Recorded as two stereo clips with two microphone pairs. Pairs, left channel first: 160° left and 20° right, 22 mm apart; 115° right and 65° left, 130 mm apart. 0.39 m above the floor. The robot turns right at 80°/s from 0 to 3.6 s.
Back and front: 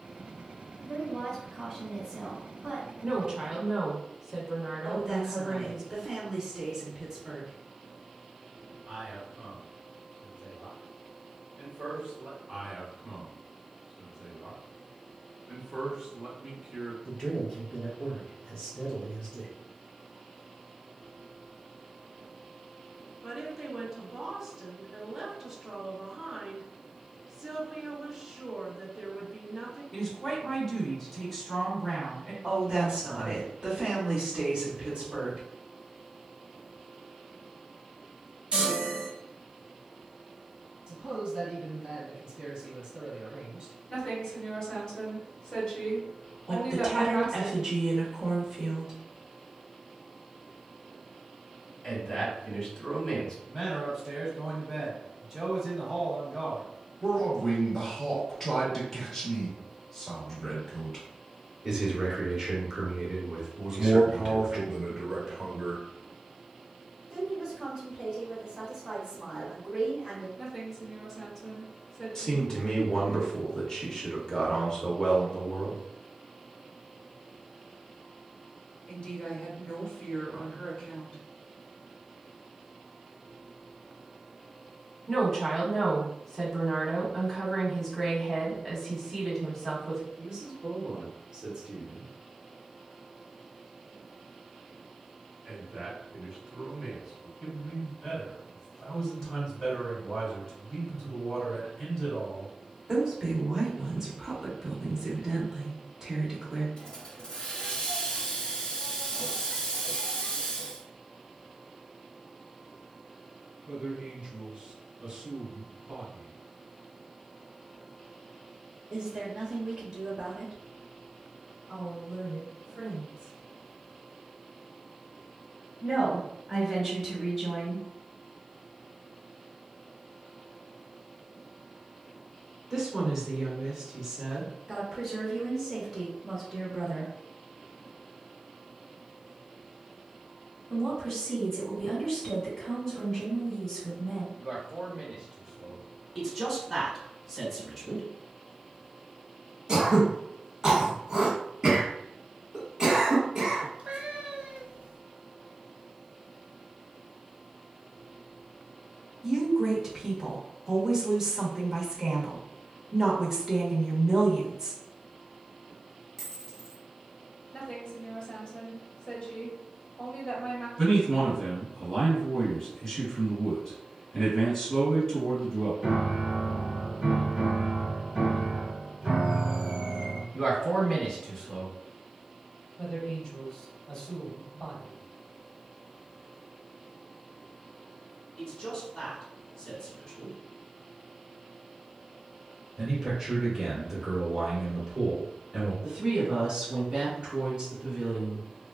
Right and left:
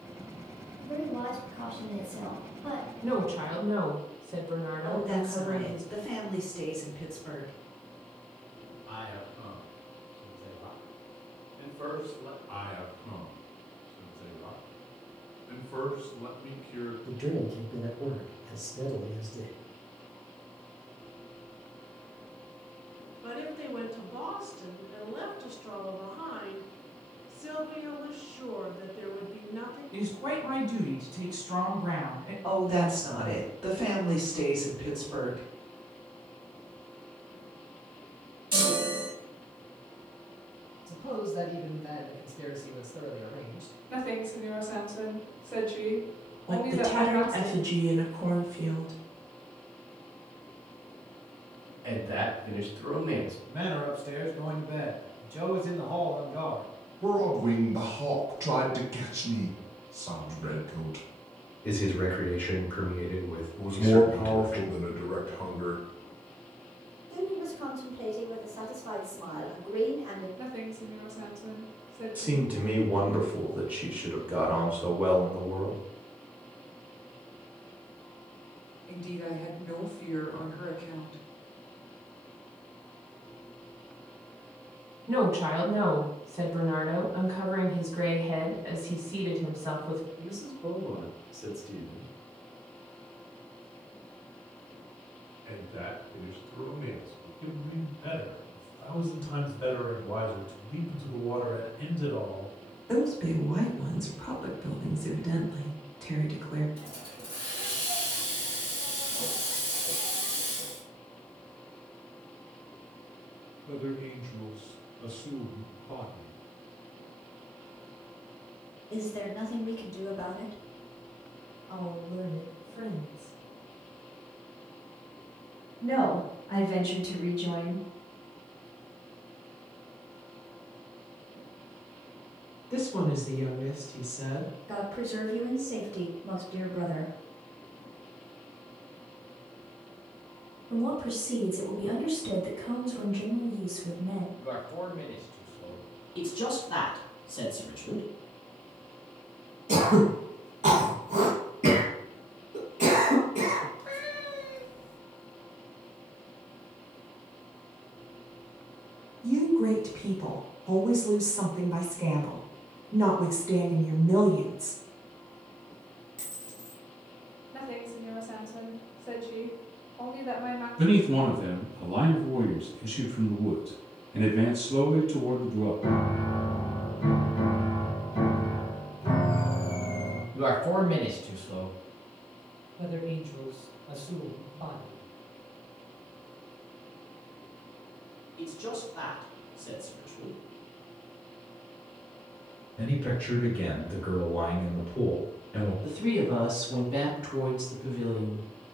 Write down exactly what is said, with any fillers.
Very wise precaution in itself, but... No, child, no, said Bernardo. Oh, that's all right. The family stays in Pittsburgh. I have come. And first, let I have come. And first, let me cure... The drink had been at work as steadily as day. But if they went to Boston and left Estrella behind, Sylvia was sure that there would be nothing... It is quite my duty to take strong ground. And oh, that's not it. The family stays in Pittsburgh. Suppose that even then the conspiracy was thoroughly arranged. Nothing, Senora Sampson, said she. Like Only the tattered effigy in a cornfield. And that finished the romance. Men are upstairs going to bed. Joe is in the hall on guard. Broadwing, the hawk, tried to catch me. Sounds Redcoat. Is his recreation permeated with... It was more powerful than a direct hunger. Then he was contemplating with a satisfied smile a green and a... Nothing, Senora Sampson. It seemed to me wonderful that she should have got on so well in the world. Indeed, I had no fear on her account. No, child, no, said Bernardo, uncovering his gray head as he seated himself with... Missus Beaumont, said Stephen. And that finished the romance. It would be better, a thousand times better and wiser to leap into the water and end it all. Those big white ones are public buildings, evidently, Terry declared. Other angels assume body. Is there nothing we can do about it? Our learned friends. No, I ventured to rejoin. This one is the youngest, he said. God preserve you in safety, most dear brother. From what proceeds, it will be understood that cones are in general use with men. You are four minutes too slow. It's just that, said Sir Richmond. You great people always lose something by scandal, notwithstanding your millions. Nothing, Senora Sampson, said she. Only that my master... Beneath one of them, a line of warriors issued from the woods and advanced slowly toward the dwelling. You are four minutes too slow. Other angels assume body. It's just that, said Sir Richmond. Then he pictured again the girl lying in the pool, and the three of us went back towards the pavilion.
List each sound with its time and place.
0.8 s a woman speaking: 175° left, 1.8 m; by 2.9 s 20° right, 1.8 m
3.0 s a woman speaking: 10° right, 1.0 m; by 5.8 s 40° left, 1.0 m
4.8 s a woman speaking: 35° right, 1.0 m
8.9 s a man speaking: 25° left, 1.4 m
12.5 s a man speaking: 45° right, 0.9 m
17.1 s a man speaking: 160° left, 1.5 m
23.2 s a woman speaking: 10° right, 0.8 m
29.9 s a woman speaking: 80° left, 1.1 m
32.4 s a woman speaking: 10° right, 1.4 m
38.5 s a chime: 15° left, 1.4 m
40.9 s a man speaking: 20° left, 1.8 m
43.9 s a woman speaking: 175° left, 1.2 m
46.5 s a woman speaking: 25° left, 0.9 m
51.8 s a man speaking: 115° left, 1.3 m
53.5 s a man speaking: 15° left, 1.2 m
57.0 s a man speaking: 80° left, 0.9 m
61.6 s a man speaking: 50° right, 0.9 m
63.6 s a man speaking: 55° right, 1.4 m
67.1 s a woman speaking: 20° left, 1.6 m
70.4 s a woman speaking: 75° left, 0.8 m
72.2 s a man speaking: 130° left, 0.8 m
78.9 s a woman speaking: 165° left, 1.0 m
85.1 s a woman speaking: 90° left, 1.3 m
90.2 s a man speaking: 15° right, 0.9 m
95.5 s a man speaking: 10° left, 1.8 m
97.4 s a man speaking: 160° right, 1.4 m
102.9 s a woman speaking: 30° right, 1.0 m
106.8 s a hiss: 105° left, 1.1 m
113.7 s a man speaking: 30° right, 1.2 m
118.9 s a woman speaking: 55° right, 1.1 m
121.7 s a woman speaking: 10° left, 1.5 m
125.8 s a woman speaking: 105° right, 1.1 m
132.7 s a woman speaking: 65° right, 1.0 m
134.7 s a woman speaking: 65° left, 0.8 m
140.7 s a woman speaking: 85° left, 1.9 m
144.4 s a man speaking: 55° right, 1.2 m
146.2 s a man speaking: 115° right, 1.0 m
149.7 s throat clearing: 40° left, 1.0 m
153.8 s a cat meowing: 35° right, 0.6 m
159.2 s a woman speaking: 30° left, 0.9 m
166.2 s a dropped coin: 65° left, 1.2 m
167.5 s a woman speaking: 155° left, 1.4 m
170.8 s a man speaking: 85° left, 1.8 m
175.8 s a piano: 70° right, 1.2 m
180.3 s a man speaking: 80° left, 1.8 m
182.8 s a man speaking: 80° left, 1.5 m
188.4 s a man speaking: 170° right, 1.2 m
192.8 s a man speaking: 45° right, 1.2 m
195.8 s a woman speaking: 5° left, 1.7 m